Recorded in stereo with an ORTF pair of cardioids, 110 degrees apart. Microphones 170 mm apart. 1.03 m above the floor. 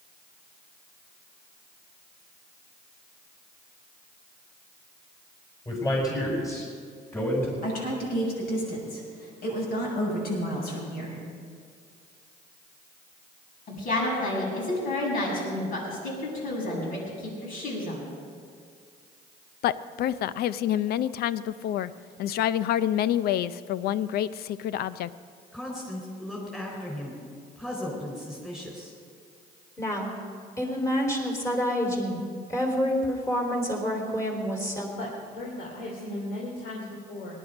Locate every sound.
5.7 s a man speaking: 25° left, 6 m; by 7.5 s 15° left, 5.5 m
7.6 s a woman speaking: 65° left, 7 m
13.7 s a woman speaking: 60° left, 6.5 m
19.6 s a woman speaking: 70° left, 0.5 m
25.5 s a woman speaking: 5° left, 4 m
29.8 s a woman speaking: 20° left, 4 m
35.0 s a woman speaking: 70° left, 3 m